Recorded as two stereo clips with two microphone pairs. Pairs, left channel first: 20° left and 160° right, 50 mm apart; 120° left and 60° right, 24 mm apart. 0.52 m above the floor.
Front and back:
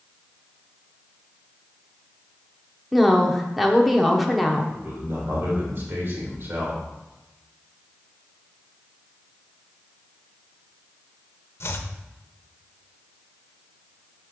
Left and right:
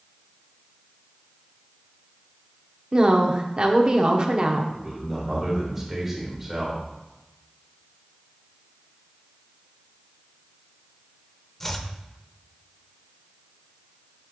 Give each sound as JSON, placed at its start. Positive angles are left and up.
{"t": 2.9, "sound": "a woman speaking", "azimuth_deg": -75, "distance_m": 0.8}
{"t": 4.7, "sound": "a man speaking", "azimuth_deg": -135, "distance_m": 2.0}
{"t": 11.6, "sound": "chopping", "azimuth_deg": 45, "distance_m": 0.7}